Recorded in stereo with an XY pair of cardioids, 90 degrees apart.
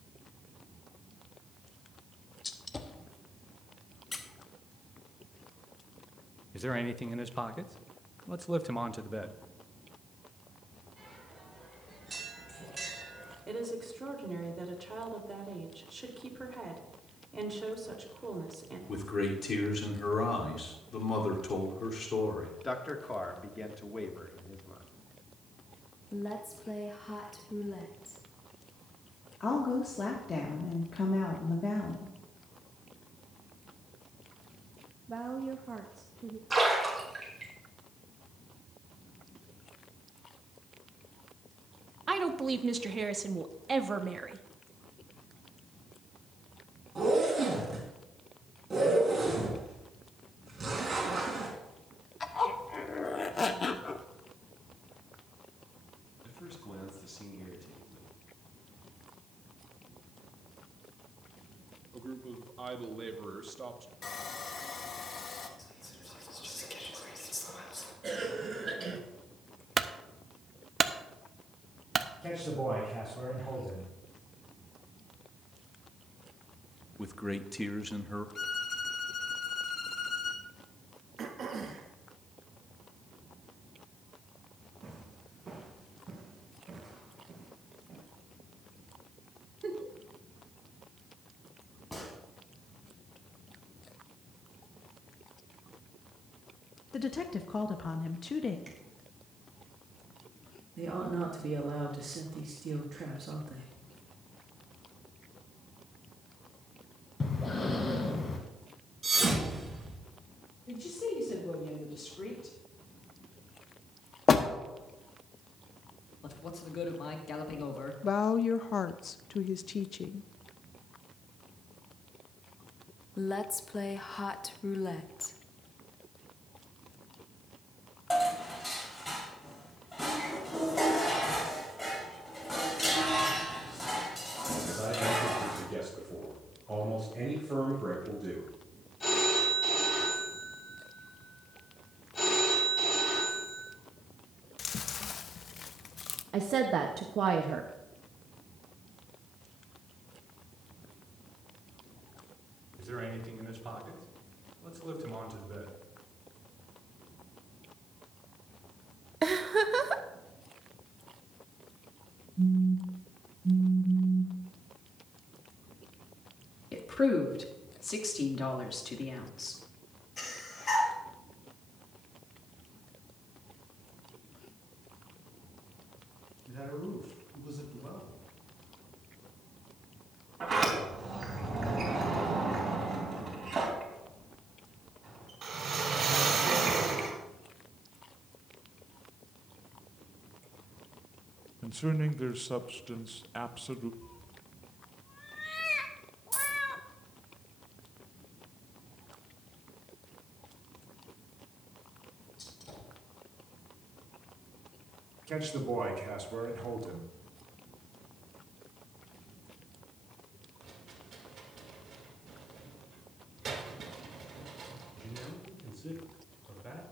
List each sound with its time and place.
2.4 s a gunshot: 35° left, 1.0 m
4.1 s a squeak: 35° left, 1.4 m
6.5 s a man speaking: straight ahead, 0.9 m
11.0 s a bell: 15° right, 5.5 m
13.5 s a woman speaking: 25° right, 3 m
18.9 s a man speaking: 50° left, 3 m
22.6 s a man speaking: 25° left, 1.9 m
26.1 s a woman speaking: 20° left, 1.3 m
29.4 s a woman speaking: 45° left, 1.8 m
35.1 s a woman speaking: 45° right, 1.0 m
36.5 s a splash: 15° right, 5.5 m
42.1 s a woman speaking: 35° right, 1.3 m
47.0 s a zipper: 35° right, 4 m
52.2 s a zipper: 40° left, 1.0 m
56.2 s a man speaking: 10° left, 6.5 m
61.9 s a man speaking: 30° right, 1.3 m
64.0 s sawing: 60° left, 1.5 m
65.6 s whispering: 30° left, 4 m
68.0 s a cough: 45° right, 6.5 m
69.8 s a clunk: 40° right, 0.7 m
72.2 s a man speaking: 5° right, 4 m
77.0 s a man speaking: 5° left, 1.0 m
78.3 s a violin: 45° left, 1.8 m
81.2 s throat clearing: 60° right, 1.6 m
84.8 s footsteps: 30° right, 4 m
89.6 s a giggle: 45° right, 3.5 m
91.9 s a gunshot: 15° left, 3.5 m
96.9 s a woman speaking: 45° left, 0.9 m
98.7 s tapping: 10° right, 3.5 m
100.8 s a man speaking: 60° right, 1.7 m
107.2 s breathing: 40° left, 2.5 m
109.0 s a thud: 25° right, 5 m
110.7 s a woman speaking: 45° left, 4 m
114.3 s a door slam: 50° left, 1.0 m
116.2 s a man speaking: 65° left, 1.6 m
118.0 s a woman speaking: 60° left, 0.5 m
123.2 s a woman speaking: 35° left, 0.9 m
128.1 s dishes clattering: 15° left, 4 m
134.6 s a man speaking: 10° right, 5.5 m
139.0 s a phone ringing: 30° left, 4.5 m
144.6 s chewing: 60° left, 0.5 m
146.3 s a woman speaking: 65° right, 0.8 m
152.8 s a man speaking: 45° right, 4 m
159.2 s a giggle: 40° right, 0.8 m
162.4 s a phone buzzing: 15° right, 1.3 m
166.7 s a woman speaking: 45° left, 2 m
170.2 s breathing: 45° left, 4.5 m
176.5 s a man speaking: straight ahead, 6 m
180.4 s a sliding door: 40° right, 3.5 m
185.4 s a whoosh: 65° right, 3.5 m
191.6 s a man speaking: 10° right, 0.9 m
194.0 s a cat meowing: 25° left, 1.2 m
196.3 s a dropped coin: 5° right, 0.9 m
202.4 s a gunshot: 35° left, 5 m
205.3 s a man speaking: 55° right, 2.5 m
210.6 s a rattle: 55° right, 2.5 m
214.9 s a man speaking: 5° right, 4 m